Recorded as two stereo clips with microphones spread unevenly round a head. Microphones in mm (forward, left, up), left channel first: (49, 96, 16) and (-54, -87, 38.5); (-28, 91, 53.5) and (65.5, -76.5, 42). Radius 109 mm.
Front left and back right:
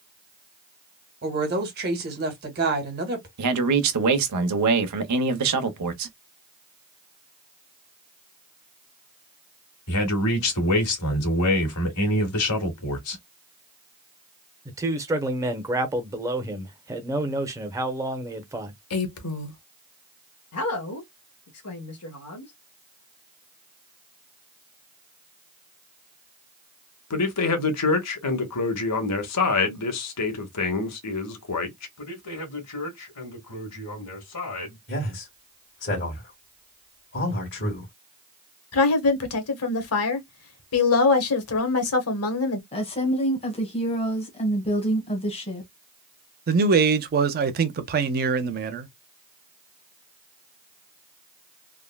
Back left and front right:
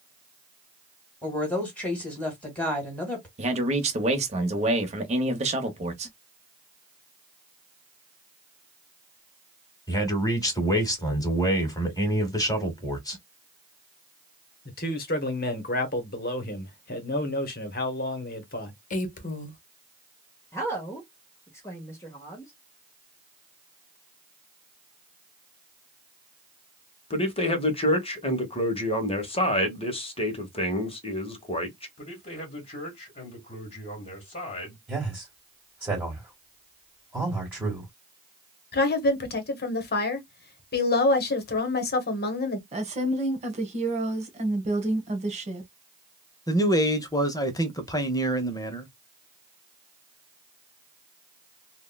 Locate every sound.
1.2 s a woman speaking: 160° right, 1.5 m
3.4 s a man speaking: 120° right, 0.9 m
9.9 s a man speaking: 45° left, 1.6 m
14.7 s a man speaking: 165° left, 0.8 m
18.9 s a woman speaking: 70° left, 1.1 m
20.5 s a woman speaking: 45° left, 1.1 m
27.1 s a man speaking: 55° left, 1.1 m
32.0 s a man speaking: 65° left, 1.6 m
34.9 s a man speaking: 20° left, 1.6 m
38.7 s a woman speaking: 80° left, 1.0 m
42.7 s a woman speaking: 5° right, 1.2 m
46.5 s a man speaking: 170° right, 0.7 m